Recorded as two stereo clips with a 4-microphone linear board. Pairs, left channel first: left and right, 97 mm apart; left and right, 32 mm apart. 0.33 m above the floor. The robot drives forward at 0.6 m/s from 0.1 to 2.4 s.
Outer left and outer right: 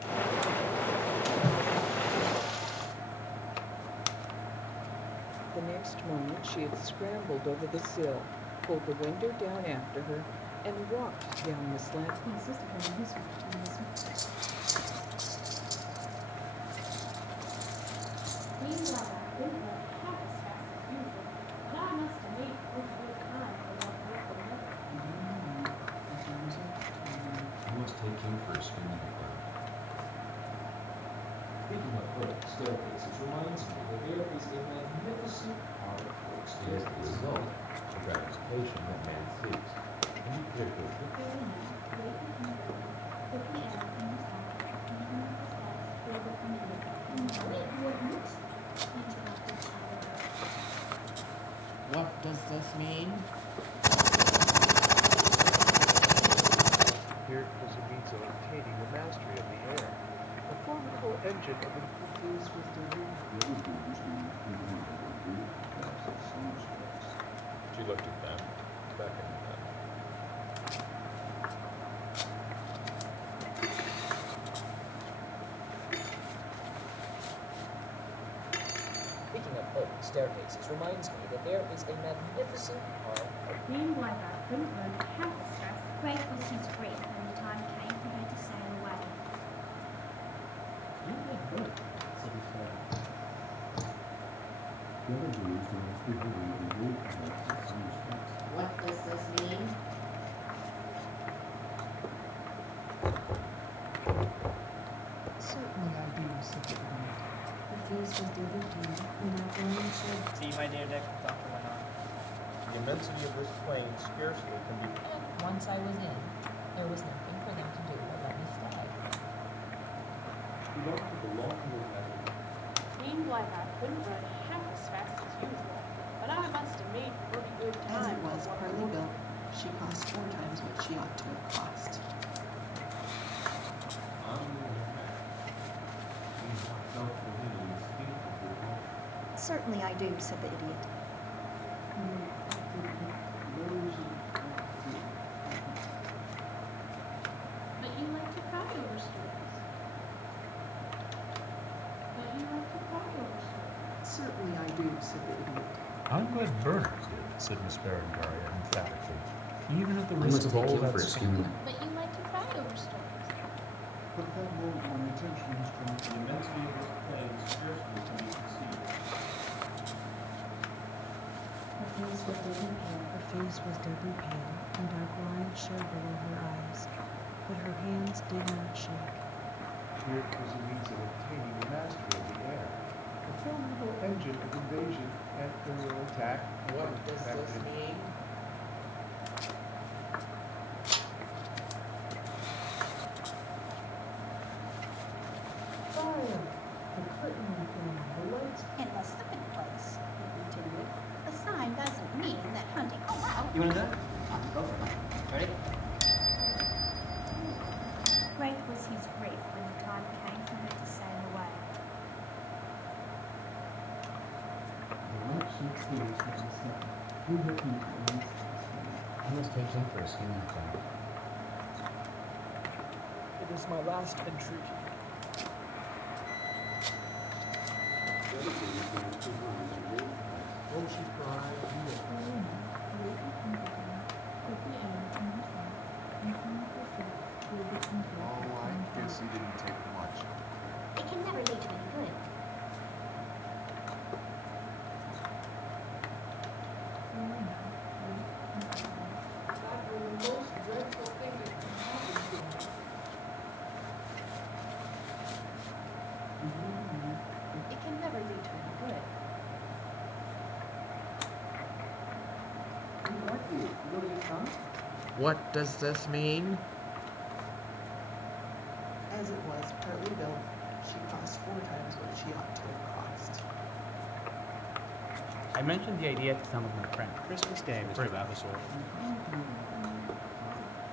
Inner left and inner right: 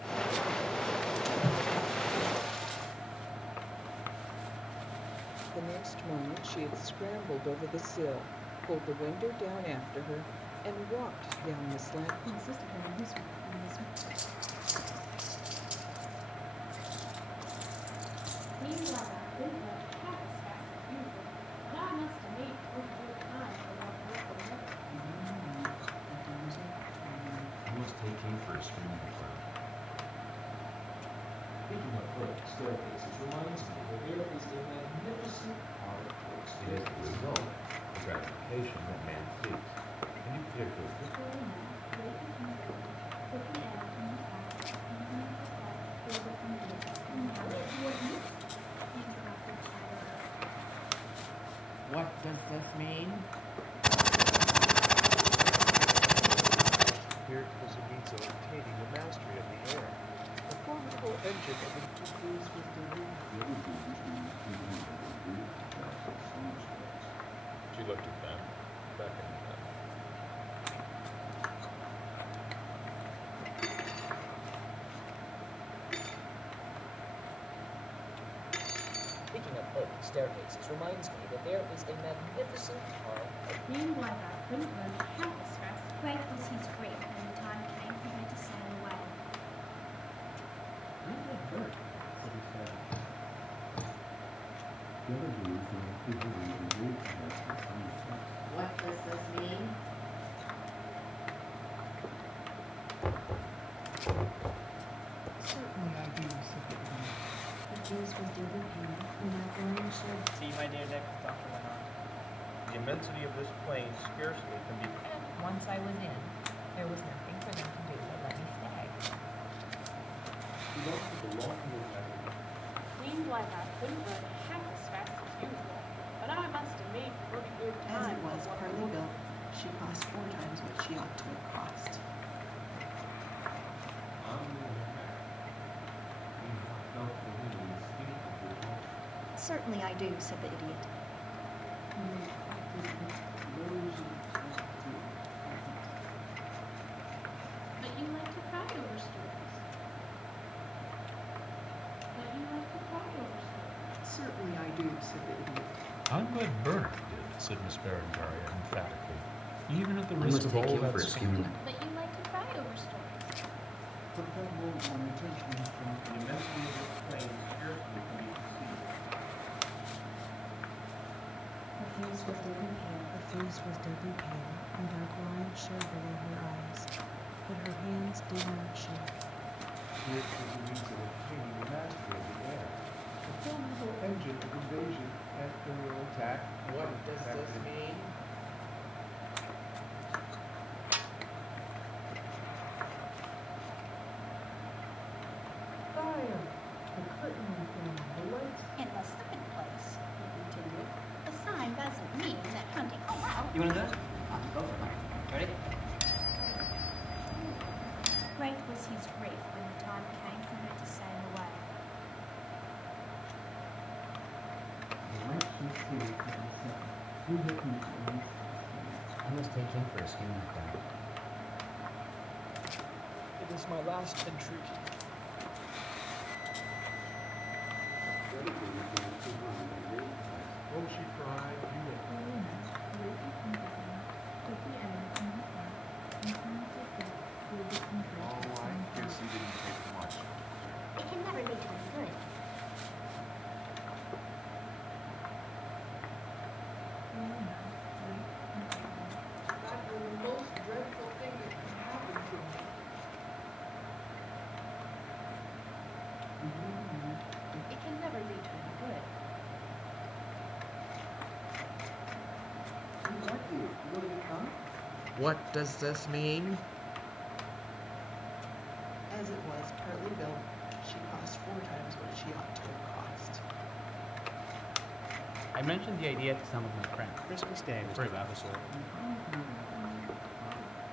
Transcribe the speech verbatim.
The next moment she had scrambled over the sill, pulled the window down after her, and walked down the slant. Queen Brahma is but half as fast as usual, but I must wait for good time for what work will never. I must take him for a spin in the park. Speaking of foot staircases reminds me that there is a magnificent carved oak staircase. There we go. The gratification that man seeks. And you care for it. Very much. Wait to see them. Put the egg in the basket, and when it's set, fold it in the middle. And now let's do what needs. Interrupted Cyberger. What does this mean? Here was a means of obtaining the mastery of the air. A formidable engine of the face was delivered. She looked at them, beckoned them. Speaking of oak staircases reminds me that there is a magnificent carved oak. Queen Blytha couldn't run half as fast. Great was his grief when the time came for her to sail away. I have heard, said his servant. The other news you must be hurrying and leave ahead for some steps. What does this mean? Certainly I do, said the Queen. The keys were given to me when our going should... See, my dear Dick, the doctor went on. The immensity of this plain scarcely can be... And once I was in, there was nothing for them to do but let me stay. He walked with the lofty and majesty. Queen Blytha couldn't run half as fast as usual, but I must have made pretty good time. As it was poorly built, she cost four times what she ought to have cost. On the other hand, Queen Hawk felt for him an instinctive repulsion. Certainly I do, said the idiot. He reflected explosion empty. But you like to cry over stories. But you like to cry over stories. Certainly I do, said the idiot. I'm glad Bernard did, said Miss Berengaria emphatically, even at the risk of all that singing. But you like to cry over stories. For that moment, my attention was drawn to the immensity of this play, scarcely can be conceived. Her face was deadly pale. Her face was deadly pale, and dark lines showed below her eyes, but her hands did not shake. Here was a means of obtaining the mastery of the air. A formidable engine of invasion and aerial attack. What does this mean? Fire! The curtain went down. The lights... In the second place, he continued, the sign doesn't mean that hunting... Oh, wow! You want to do it? Oh, go for it. Ready? Great was his grief when the time came for her to sail away. The light should see for the second. Who hit me at least this time? I must take him for a spin in the park. It is my last entreaty. The other one stands behind and waiting for us. Oh, she cried, you will. Very much. Wait to see them. Put the egg in the pot, and when it's set, fold it in the Oh, I guess he didn't take much. It can never be too good. Very nice. Wait and see. That was the most dreadful thing that can happen to me. It can never lead to any good. We want you. Will you come? What does this mean? As it was partly built, she cost four times what she ought to have cost. I mentioned the idea to some of my friends. Christmas Day, Mister Vavasor.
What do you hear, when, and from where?
1.2 s a splash: centre (ahead or behind), 3 m
5.5 s a woman speaking: 10° left (ahead or behind), 0.9 m
12.2 s a woman speaking: 30° right (ahead or behind), 4 m
14.0 s a dropped coin: 40° right (ahead or behind), 1.6 m
18.6 s a woman speaking: 30° right (ahead or behind), 9.5 m
24.9 s a woman speaking: 10° right (ahead or behind), 6 m
27.6 s a man speaking: 65° right (ahead or behind), 3.5 m
31.7 s a man speaking: 25° left (ahead or behind), 3.5 m
36.6 s a man speaking: 40° left (ahead or behind), 6 m
41.2 s a woman speaking: 75° right (ahead or behind), 4 m
47.1 s a woman speaking: 45° left (ahead or behind), 5.5 m
51.9 s a woman speaking: 65° left (ahead or behind), 2.5 m
53.8 s typing on a keyboard: 30° left (ahead or behind), 1.4 m
57.3 s a man speaking: 20° right (ahead or behind), 0.9 m
62.0 s a woman speaking: 50° right (ahead or behind), 8 m
63.3 s a man speaking: 35° right (ahead or behind), 9.5 m
67.7 s a man speaking: 35° right (ahead or behind), 1.9 m
73.6 s cutlery clinking: 20° left (ahead or behind), 2.5 m
79.3 s a man speaking: 40° right (ahead or behind), 1.7 m
83.7 s a woman speaking: 20° right (ahead or behind), 4 m
86.0 s a woman speaking: 10° left (ahead or behind), 4 m
91.0 s a man speaking: 65° left (ahead or behind), 5.5 m
92.9 s dripping: 40° left (ahead or behind), 2 m
95.1 s a man speaking: 65° left (ahead or behind), 6 m
98.5 s a woman speaking: 30° left (ahead or behind), 5 m
103.0 s knocking: 15° left (ahead or behind), 0.8 m
105.4 s a woman speaking: 40° right (ahead or behind), 1.9 m
107.7 s a woman speaking: 25° left (ahead or behind), 4.5 m
110.3 s a man speaking: centre (ahead or behind), 2 m
112.7 s a man speaking: 45° left (ahead or behind), 1.2 m
115.0 s a woman speaking: 45° left (ahead or behind), 1.9 m
120.8 s a man speaking: 20° left (ahead or behind), 8.5 m
123.0 s a woman speaking: 45° right (ahead or behind), 2 m
127.9 s a woman speaking: 45° right (ahead or behind), 2.5 m
134.2 s a man speaking: 10° left (ahead or behind), 4 m
139.4 s a woman speaking: 30° right (ahead or behind), 1.3 m
142.0 s a woman speaking: 10° right (ahead or behind), 2.5 m
147.8 s a woman speaking: 20° left (ahead or behind), 3.5 m
152.1 s a woman speaking: 35° right (ahead or behind), 2.5 m
154.0 s a woman speaking: 30° left (ahead or behind), 4 m
156.1 s a man speaking: 35° right (ahead or behind), 1.2 m
160.2 s a man speaking: 30° left (ahead or behind), 4 m
161.6 s a woman speaking: 45° right (ahead or behind), 2 m
164.2 s a man speaking: 35° right (ahead or behind), 5.5 m
166.1 s a man speaking: 55° left (ahead or behind), 5 m
171.8 s a woman speaking: 30° right (ahead or behind), 8 m
173.1 s a woman speaking: 5° left (ahead or behind), 1.1 m
180.1 s a man speaking: centre (ahead or behind), 2 m
186.7 s a woman speaking: 70° right (ahead or behind), 6.5 m
190.9 s a snare drum: 65° right (ahead or behind), 0.8 m
195.9 s a woman speaking: 45° left (ahead or behind), 1.8 m
198.8 s a woman speaking: 30° right (ahead or behind), 2 m
203.1 s a bicycle bell: 40° right (ahead or behind), 2.5 m
208.4 s a woman speaking: 25° right (ahead or behind), 2.5 m
215.0 s a man speaking: 70° right (ahead or behind), 4 m
219.2 s a man speaking: 60° right (ahead or behind), 1.8 m
223.4 s a man speaking: 25° right (ahead or behind), 0.9 m
226.2 s a flute: 55° right (ahead or behind), 2.5 m
228.3 s a man speaking: 25° left (ahead or behind), 9 m
230.7 s a man speaking: 40° left (ahead or behind), 3.5 m
232.1 s a woman speaking: 65° left (ahead or behind), 5.5 m
238.2 s a man speaking: 35° right (ahead or behind), 1.9 m
241.0 s a woman speaking: 65° right (ahead or behind), 2.5 m
247.1 s a woman speaking: 70° right (ahead or behind), 4 m
249.6 s a woman speaking: 65° right (ahead or behind), 6 m
256.4 s a woman speaking: 50° right (ahead or behind), 7.5 m
257.7 s a woman speaking: 35° right (ahead or behind), 2 m
263.1 s a man speaking: 25° right (ahead or behind), 3 m
265.2 s a woman speaking: 5° left (ahead or behind), 1.0 m
269.1 s a woman speaking: 25° left (ahead or behind), 2 m
275.6 s a man speaking: 25° right (ahead or behind), 1.0 m
277.3 s a man speaking: centre (ahead or behind), 1.2 m
278.7 s a man speaking: 70° right (ahead or behind), 5 m